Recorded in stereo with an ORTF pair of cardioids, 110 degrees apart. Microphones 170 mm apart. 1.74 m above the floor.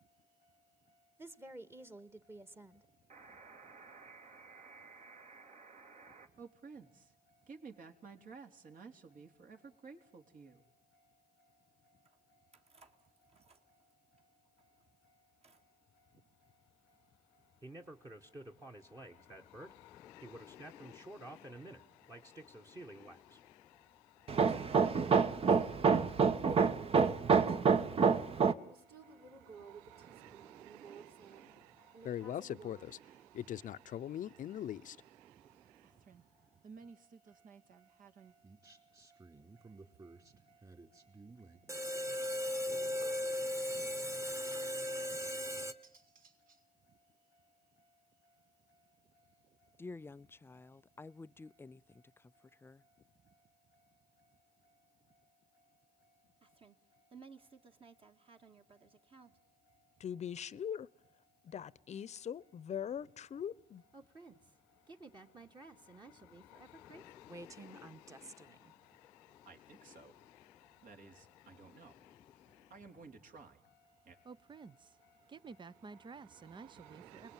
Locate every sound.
1.2 s a woman speaking: 15° right, 1.9 m
3.1 s a buzzer: 45° right, 2.5 m
6.4 s a woman speaking: 55° right, 4 m
12.1 s keys jangling: 40° right, 3.5 m
17.6 s a man speaking: 20° right, 1.9 m
24.3 s hammering: 35° right, 1.4 m
28.6 s a woman speaking: 70° right, 6.5 m
32.0 s a man speaking: 50° left, 0.8 m
35.8 s a woman speaking: 55° right, 2 m
38.4 s a man speaking: 25° right, 4.5 m
41.7 s an alarm: 15° right, 1.8 m
45.8 s cutlery clinking: 60° right, 6 m
49.8 s a woman speaking: 15° left, 0.5 m
56.4 s a woman speaking: 35° right, 2.5 m
60.0 s a woman speaking: 45° left, 1.0 m
63.9 s a woman speaking: 25° right, 2.5 m
67.3 s a woman speaking: 20° right, 1.9 m
69.5 s a man speaking: 55° right, 4 m
74.2 s a woman speaking: 30° right, 0.9 m